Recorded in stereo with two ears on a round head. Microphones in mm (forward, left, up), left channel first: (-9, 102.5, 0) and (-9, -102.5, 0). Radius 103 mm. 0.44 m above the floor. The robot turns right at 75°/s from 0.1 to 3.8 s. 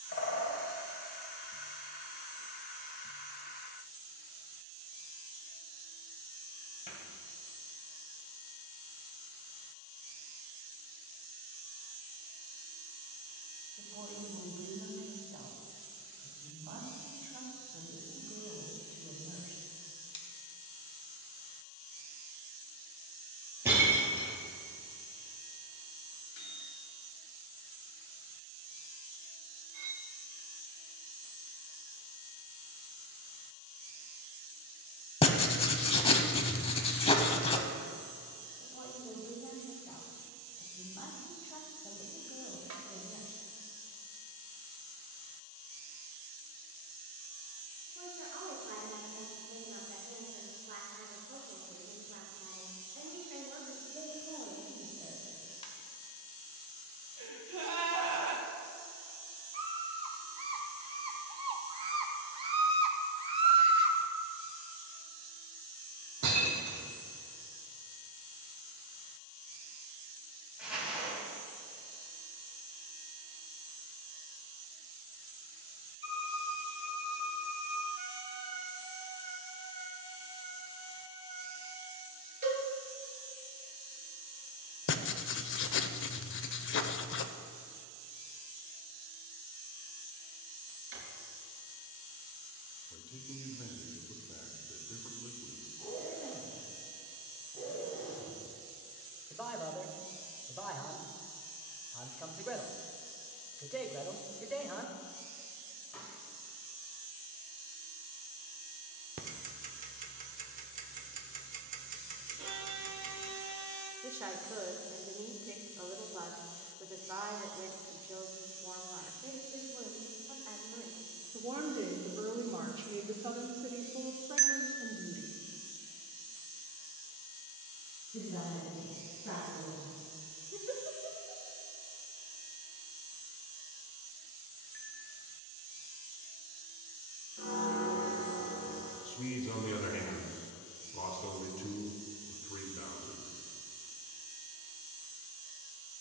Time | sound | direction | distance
0.1 | a bird | 130° left | 1.8 m
6.9 | a cupboard door | 30° left (ahead or behind) | 2 m
13.8 | a woman speaking | 45° right (ahead or behind) | 3 m
20.1 | scissors | 20° left (ahead or behind) | 1.2 m
23.6 | breaking glass | 10° right (ahead or behind) | 2.5 m
26.4 | a microwave | 60° left (ahead or behind) | 2.5 m
29.7 | cutlery clinking | 60° right (ahead or behind) | 1.0 m
35.2 | writing | 25° left (ahead or behind) | 0.7 m
38.6 | a woman speaking | 15° left (ahead or behind) | 2.5 m
42.7 | a snare drum | 65° right (ahead or behind) | 1.1 m
48.0 | a woman speaking | 40° right (ahead or behind) | 1.7 m
53.9 | a woman speaking | centre (ahead or behind) | 1.7 m
55.6 | a ringtone | 25° left (ahead or behind) | 1.0 m
57.2 | a gasp | 60° right (ahead or behind) | 1.8 m
59.5 | a scream | 25° right (ahead or behind) | 1.2 m
66.2 | breaking glass | 70° right (ahead or behind) | 3 m
70.6 | crumpling | 5° right (ahead or behind) | 3 m
76.0 | a violin | 45° left (ahead or behind) | 1.3 m
78.0 | a trumpet | 45° right (ahead or behind) | 2.5 m
82.4 | a cowbell | 35° right (ahead or behind) | 2.5 m
84.9 | writing | 50° left (ahead or behind) | 0.5 m
90.9 | a drawer | 60° right (ahead or behind) | 3 m
92.9 | a man speaking | 20° left (ahead or behind) | 1.1 m
95.8 | a zipper | 5° left (ahead or behind) | 2 m
99.3 | a man speaking | centre (ahead or behind) | 1.5 m
105.9 | a pop | 5° left (ahead or behind) | 2.5 m
109.2 | ticking | 35° right (ahead or behind) | 0.8 m
112.4 | a violin | 60° right (ahead or behind) | 2.5 m
114.0 | a woman speaking | 10° right (ahead or behind) | 1.0 m
119.2 | a woman speaking | 20° right (ahead or behind) | 1.6 m
121.3 | a woman speaking | 20° right (ahead or behind) | 0.9 m
124.4 | a bell | 15° right (ahead or behind) | 0.6 m
128.1 | a woman speaking | 30° left (ahead or behind) | 3.5 m
130.5 | a giggle | 85° right | 3.5 m
134.7 | a bell | 10° left (ahead or behind) | 1.2 m
137.4 | a bell | 60° left (ahead or behind) | 1.7 m
139.1 | a man speaking | 30° left (ahead or behind) | 1.2 m